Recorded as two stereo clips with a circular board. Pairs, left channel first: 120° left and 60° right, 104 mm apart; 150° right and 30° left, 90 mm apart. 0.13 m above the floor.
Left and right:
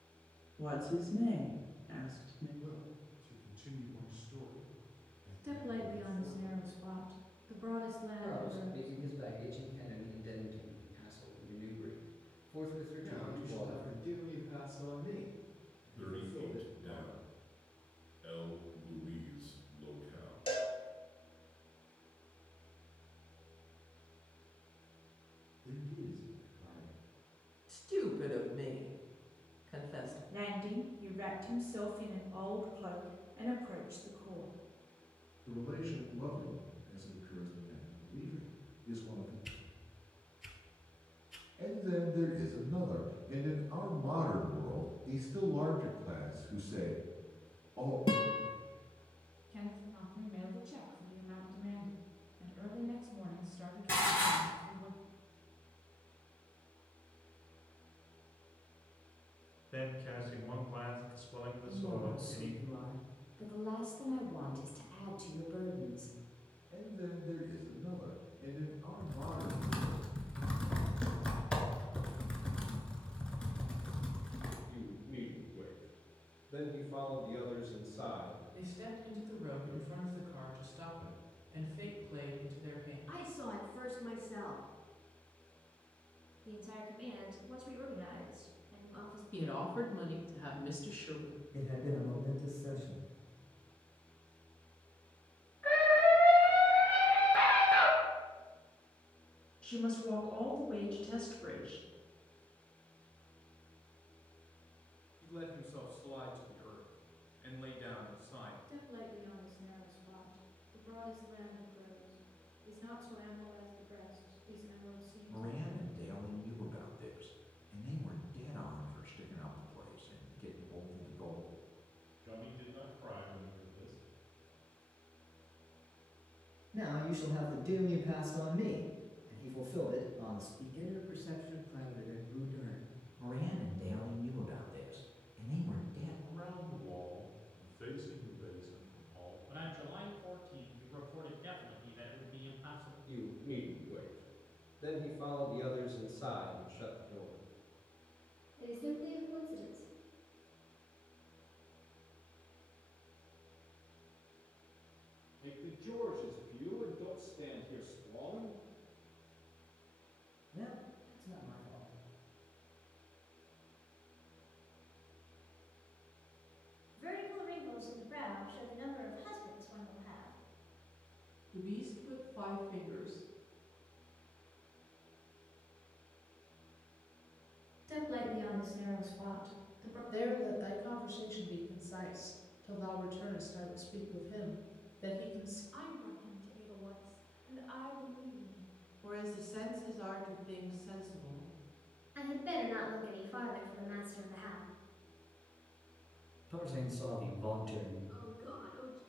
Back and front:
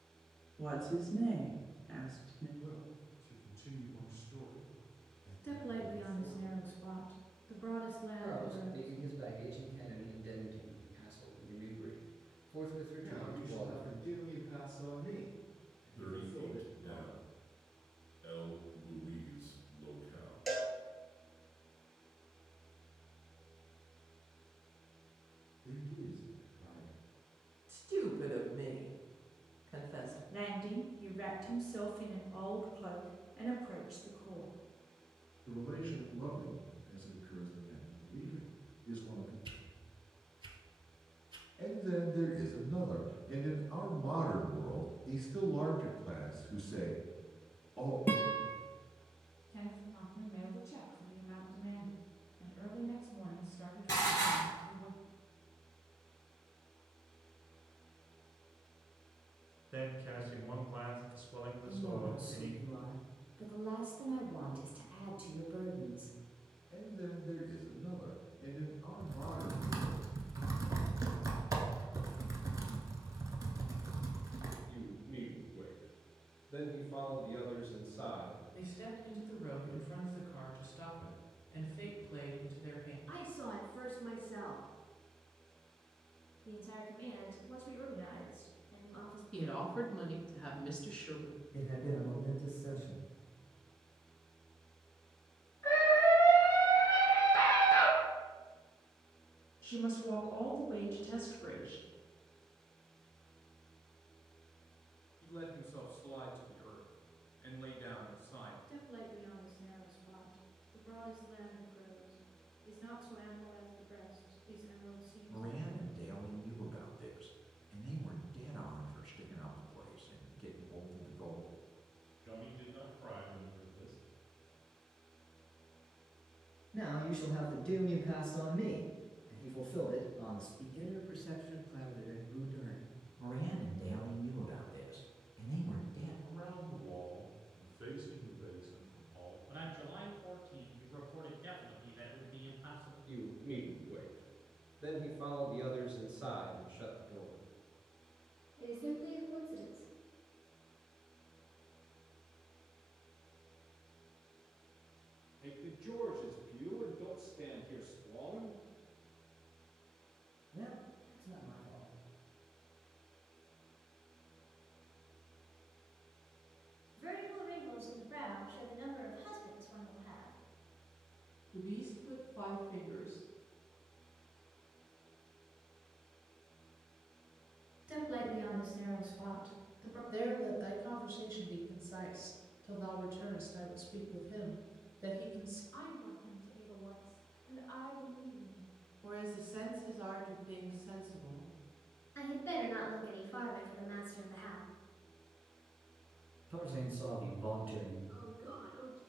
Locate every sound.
0.6 s a woman speaking: 130° left, 1.9 m
2.6 s a man speaking: 125° right, 1.7 m
5.4 s a woman speaking: 105° right, 1.2 m
8.2 s a man speaking: 85° left, 1.9 m
13.0 s a man speaking: 160° left, 1.4 m
16.0 s a man speaking: 170° right, 1.8 m
20.5 s a cowbell: 120° left, 0.6 m
25.6 s a man speaking: 40° right, 1.4 m
27.7 s a woman speaking: 40° left, 1.2 m
30.3 s a woman speaking: 50° right, 1.5 m
35.5 s a man speaking: 150° left, 1.7 m
39.5 s a whoosh: 25° left, 0.7 m
41.6 s a man speaking: 65° right, 1.3 m
48.1 s a guitar: 145° left, 0.5 m
49.5 s a woman speaking: 140° right, 1.9 m
53.9 s dishes clattering: straight behind, 1.1 m
59.7 s a man speaking: 65° left, 1.1 m
61.6 s a woman speaking: 65° left, 1.3 m
66.7 s a man speaking: 70° right, 1.3 m
69.0 s typing on a keyboard: 45° left, 0.6 m
74.7 s a man speaking: 155° left, 1.9 m
78.5 s a woman speaking: 95° right, 1.8 m
83.1 s a woman speaking: 160° left, 1.3 m
86.5 s a woman speaking: 130° right, 1.1 m
89.3 s a woman speaking: 145° left, 1.1 m
91.5 s a man speaking: 160° left, 2.0 m
95.6 s a scream: 175° right, 1.4 m
99.6 s a woman speaking: 175° right, 1.2 m
105.2 s a man speaking: 170° left, 1.2 m
108.7 s a woman speaking: 45° right, 1.4 m
115.3 s a man speaking: 120° left, 1.1 m
122.2 s a man speaking: 50° right, 1.8 m
126.7 s a man speaking: 75° right, 1.7 m
130.6 s a man speaking: 125° left, 1.1 m
133.2 s a man speaking: 115° right, 1.8 m
136.2 s a man speaking: 75° left, 1.1 m
139.5 s a man speaking: 20° right, 1.6 m
143.1 s a man speaking: 100° left, 1.4 m
148.6 s a woman speaking: 85° left, 2.0 m
155.4 s a man speaking: 115° left, 2.0 m
160.5 s a man speaking: 30° left, 1.8 m
167.0 s a woman speaking: 70° left, 1.7 m
171.5 s a woman speaking: 170° left, 1.9 m
177.9 s a woman speaking: 35° right, 1.9 m
180.1 s a woman speaking: 75° left, 1.3 m
185.7 s a woman speaking: 150° right, 1.4 m
189.0 s a woman speaking: 50° left, 1.3 m
192.2 s a woman speaking: 115° right, 1.5 m
196.5 s a man speaking: 30° left, 1.1 m
198.1 s a woman speaking: 35° left, 1.3 m